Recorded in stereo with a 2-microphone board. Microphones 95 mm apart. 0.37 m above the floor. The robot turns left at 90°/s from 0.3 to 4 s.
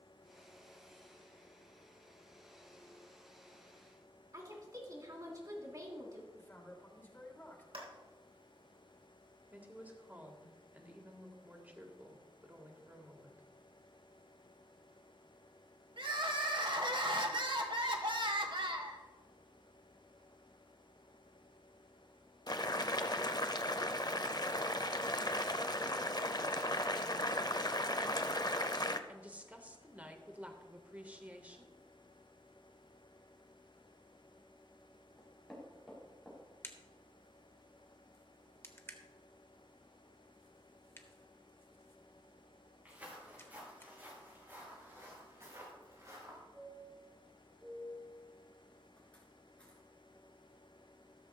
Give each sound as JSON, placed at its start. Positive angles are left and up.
{"t": 4.3, "sound": "a woman speaking", "side_deg": -40, "distance_m": 3.0}
{"t": 6.3, "sound": "a man speaking", "side_deg": 20, "distance_m": 1.5}
{"t": 7.7, "sound": "a clap", "side_deg": -75, "distance_m": 3.0}
{"t": 9.5, "sound": "a woman speaking", "side_deg": -20, "distance_m": 1.6}
{"t": 16.0, "sound": "crying", "side_deg": -60, "distance_m": 1.2}
{"t": 22.5, "sound": "boiling", "side_deg": 45, "distance_m": 0.6}
{"t": 29.1, "sound": "a woman speaking", "side_deg": -15, "distance_m": 1.1}
{"t": 35.2, "sound": "knocking", "side_deg": 5, "distance_m": 5.5}
{"t": 36.6, "sound": "a crack", "side_deg": 25, "distance_m": 1.1}
{"t": 42.9, "sound": "footsteps", "side_deg": -15, "distance_m": 6.0}
{"t": 46.5, "sound": "a chime", "side_deg": 15, "distance_m": 4.0}